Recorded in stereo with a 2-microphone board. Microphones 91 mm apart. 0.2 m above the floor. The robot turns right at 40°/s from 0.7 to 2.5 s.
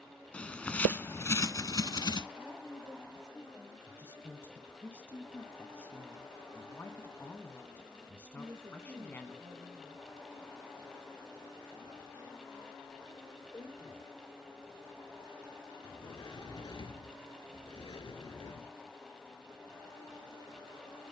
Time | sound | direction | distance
0.3 | a bird | 15° left | 0.9 m
2.3 | a woman speaking | 10° left (ahead or behind) | 7.5 m
3.9 | a woman speaking | 20° left (ahead or behind) | 2 m
8.3 | a woman speaking | 55° right (ahead or behind) | 2.5 m
13.5 | a man speaking | 35° left (ahead or behind) | 7 m
15.8 | a sliding door | 60° left (ahead or behind) | 0.5 m